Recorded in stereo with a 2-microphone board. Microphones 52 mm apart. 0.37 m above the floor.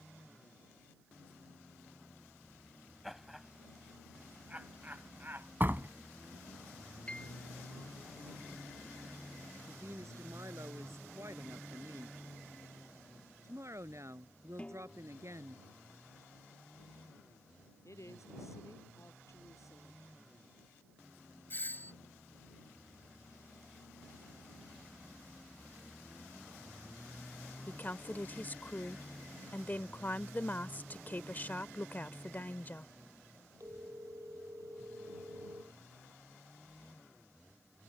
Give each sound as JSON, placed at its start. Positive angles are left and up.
{"t": 3.0, "sound": "laughter", "side_deg": 0}
{"t": 5.6, "sound": "a door slam", "side_deg": -40}
{"t": 7.1, "sound": "a piano", "side_deg": 20}
{"t": 9.7, "sound": "a woman speaking", "side_deg": -65}
{"t": 14.6, "sound": "a snare drum", "side_deg": 25}
{"t": 17.9, "sound": "a woman speaking", "side_deg": 70}
{"t": 21.5, "sound": "a doorbell", "side_deg": 40}
{"t": 27.7, "sound": "a woman speaking", "side_deg": 35}
{"t": 33.6, "sound": "a phone ringing", "side_deg": -85}